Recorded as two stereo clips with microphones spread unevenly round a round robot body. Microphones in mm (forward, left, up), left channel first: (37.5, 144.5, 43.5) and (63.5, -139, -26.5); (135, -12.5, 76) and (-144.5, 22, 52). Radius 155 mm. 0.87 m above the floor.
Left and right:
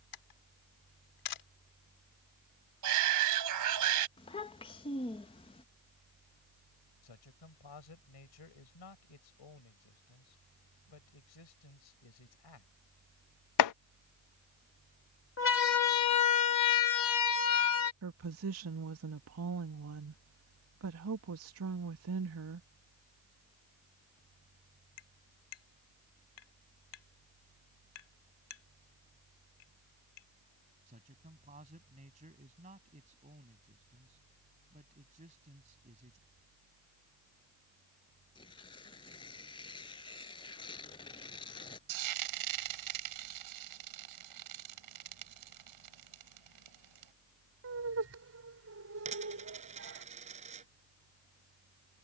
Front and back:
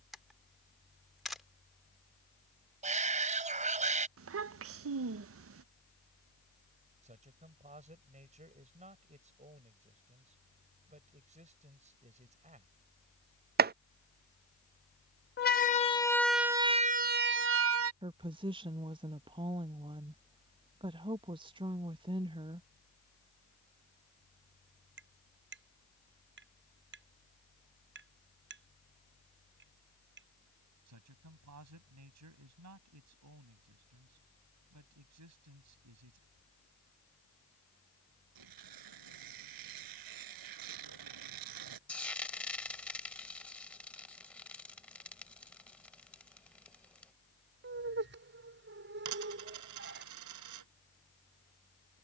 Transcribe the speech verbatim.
Puppy. Such a composite nature is not its own existence, but existence is its act. Her position was an appalling one, but hope was strong within her. Such a composite nature is not its own existence, but existence is its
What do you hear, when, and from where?
0.1 s a camera shutter: 85° left
2.8 s a shout: 120° right
4.2 s a child speaking: 175° left
7.0 s a man speaking: 105° left
13.6 s chopping: 125° left
15.4 s a siren: 45° left; by 17.9 s 150° left
18.0 s a woman speaking: 115° right
25.0 s tapping: 120° left
30.9 s a man speaking: 155° right
36.4 s a whoosh: 150° left
38.4 s tearing paper: 170° left
41.9 s frying: 95° right
47.6 s laughter: 135° right
49.0 s a dropped coin: 160° right